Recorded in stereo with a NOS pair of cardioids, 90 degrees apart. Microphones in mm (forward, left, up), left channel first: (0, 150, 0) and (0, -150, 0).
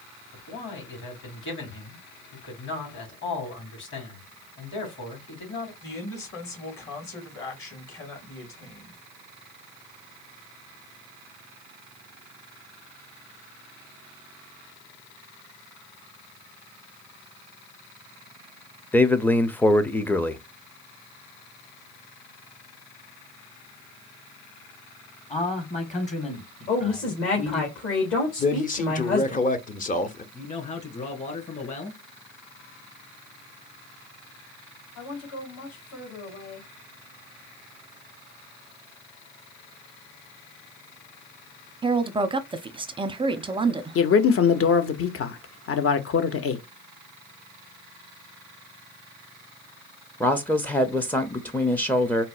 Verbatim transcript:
But why it had been given him, he could not at all understand, and therefore he did not... The indispensable concert of action cannot be attained. David leaned forward eagerly. Ah, my countrymen. Oh, cried. Missus Magpie, did... pray don't speak to my husband. Then he seemed to husband. recollect himself. You know how to draw water from a well? I want to go much further away. Harold broke up the feast and hurried to London. He had ridden from the door of the Peacock at about a quarter to eight. Roscoe's head was sunk between his shoulder,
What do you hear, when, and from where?
0.3 s a man speaking: 40° left, 3 m
5.8 s a man speaking: 45° left, 2.5 m
18.9 s a man speaking: 5° left, 0.5 m
25.3 s a man speaking: 25° left, 1.3 m
26.7 s a woman speaking: 45° left, 1.8 m
28.4 s a man speaking: 25° left, 0.7 m
30.3 s a man speaking: 25° left, 1.6 m
35.0 s a woman speaking: 65° left, 2 m
41.8 s a woman speaking: 15° right, 0.6 m
44.0 s a man speaking: 45° left, 0.8 m
50.2 s a woman speaking: 5° left, 0.5 m